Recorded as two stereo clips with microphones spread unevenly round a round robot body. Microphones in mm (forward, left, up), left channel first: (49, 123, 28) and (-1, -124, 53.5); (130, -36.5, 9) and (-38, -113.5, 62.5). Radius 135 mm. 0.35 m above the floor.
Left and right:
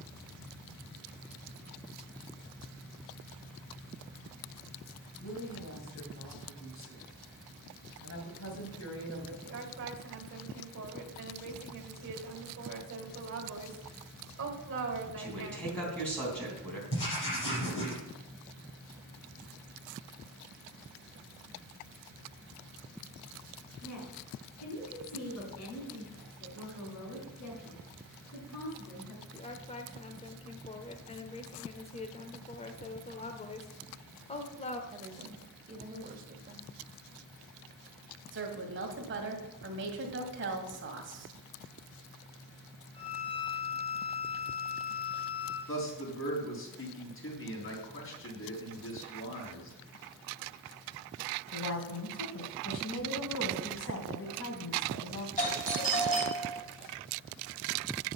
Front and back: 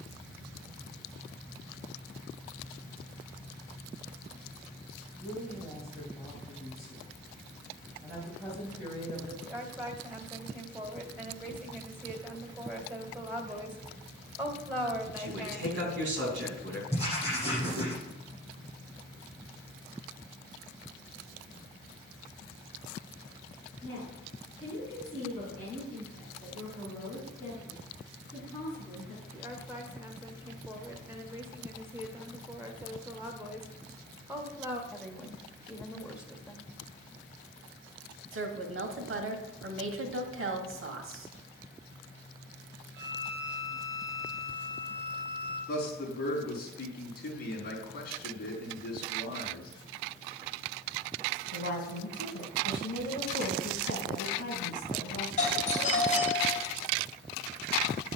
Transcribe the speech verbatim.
The Archbishop Hampton came forward, and embracing him, he seated on the floor, said with a loud voice, "O flower of thy parents." Take up your subject, would it? Now, can you conceive of any defect that were heroic judgment could possibly have? The Archbishop Hampton came forward, and embracing him, he seated on the floor, said with a loud voice, "O flower, everyone, even the worst of them." Served with melted butter or maitre d'hotel sauce. Thus the bird was speaking to me, and I questioned it in this wise.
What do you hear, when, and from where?
5.2 s a woman speaking: 105° left, 2.5 m
9.4 s a woman speaking: 85° right, 2 m
15.2 s a man speaking: 160° left, 3.5 m
16.9 s writing: 125° left, 5.5 m
23.8 s a woman speaking: 100° left, 5 m
29.3 s a woman speaking: 105° left, 0.9 m
34.9 s a woman speaking: 55° right, 1.4 m
38.3 s a woman speaking: 145° right, 2.0 m
42.9 s a violin: 150° left, 4 m
45.7 s a man speaking: 45° left, 3.5 m
51.5 s a woman speaking: 55° left, 2.5 m
55.4 s a doorbell: 30° left, 2.5 m